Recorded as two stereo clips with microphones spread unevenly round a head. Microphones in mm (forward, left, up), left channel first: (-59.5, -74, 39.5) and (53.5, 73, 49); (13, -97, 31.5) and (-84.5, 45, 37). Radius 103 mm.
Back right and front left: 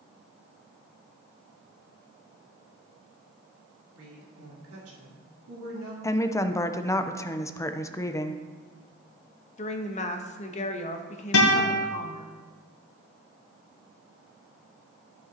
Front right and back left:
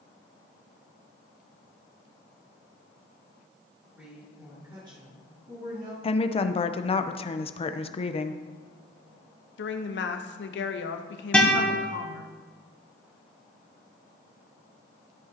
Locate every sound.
4.0 s a woman speaking: 40° left, 2 m; by 5.9 s 75° left, 2 m
6.0 s a woman speaking: 70° right, 0.5 m
9.6 s a woman speaking: 70° right, 0.8 m
11.3 s a guitar: 140° right, 1.6 m